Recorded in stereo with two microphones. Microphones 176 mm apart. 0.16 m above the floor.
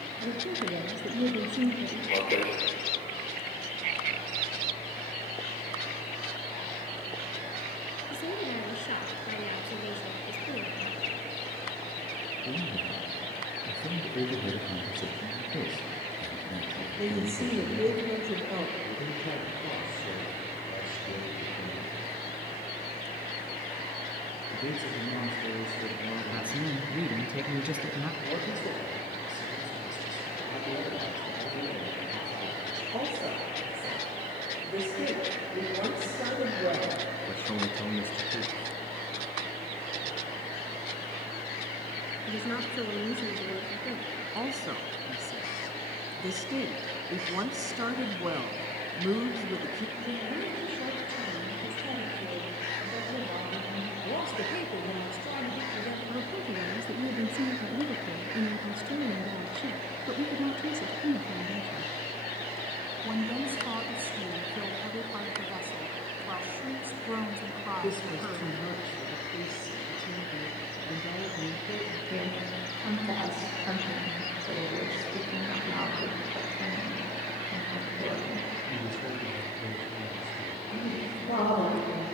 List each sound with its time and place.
0.2 s a woman speaking: 50° right (ahead or behind), 2.5 m
2.1 s a man speaking: 55° left (ahead or behind), 3 m
8.1 s a woman speaking: 50° left (ahead or behind), 1.6 m
12.4 s a man speaking: 25° left (ahead or behind), 3 m
17.0 s a woman speaking: 15° right (ahead or behind), 3.5 m
18.8 s a man speaking: 55° left (ahead or behind), 5 m
24.5 s a man speaking: 50° left (ahead or behind), 2 m
26.3 s a man speaking: 10° right (ahead or behind), 1.2 m
28.2 s a man speaking: 45° left (ahead or behind), 5 m
32.9 s a woman speaking: 20° right (ahead or behind), 6 m
37.3 s a man speaking: 15° left (ahead or behind), 1.4 m
42.3 s a woman speaking: 15° left (ahead or behind), 1.7 m
44.4 s a woman speaking: 20° right (ahead or behind), 1.2 m
50.0 s a woman speaking: 30° right (ahead or behind), 6 m
54.0 s a woman speaking: 65° left (ahead or behind), 3 m
56.1 s a woman speaking: 35° right (ahead or behind), 1.3 m
63.0 s a woman speaking: 10° right (ahead or behind), 1.5 m
67.8 s a woman speaking: 30° left (ahead or behind), 2.5 m
72.1 s a woman speaking: centre (ahead or behind), 9.5 m
78.7 s a man speaking: 5° left (ahead or behind), 4 m
80.7 s a woman speaking: 75° left (ahead or behind), 7 m